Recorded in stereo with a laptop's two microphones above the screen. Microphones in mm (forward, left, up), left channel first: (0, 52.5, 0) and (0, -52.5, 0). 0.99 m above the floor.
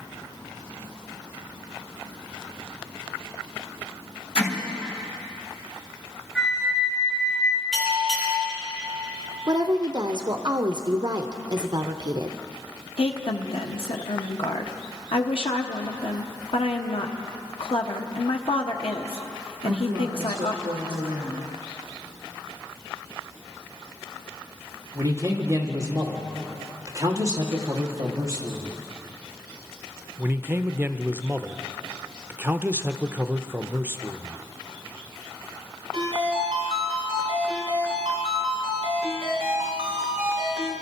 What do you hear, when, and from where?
4.3 s hammering: 80° left, 3 m
6.3 s a flute: 5° right (ahead or behind), 2.5 m
7.7 s a bell: centre (ahead or behind), 4 m
9.5 s a woman speaking: 45° right (ahead or behind), 0.6 m
13.0 s a woman speaking: 65° left (ahead or behind), 1.2 m
19.6 s a woman speaking: 45° right (ahead or behind), 1.8 m
24.9 s a man speaking: 30° right (ahead or behind), 1.5 m
30.2 s a man speaking: 20° right (ahead or behind), 0.5 m
35.9 s a ringtone: 60° right (ahead or behind), 3 m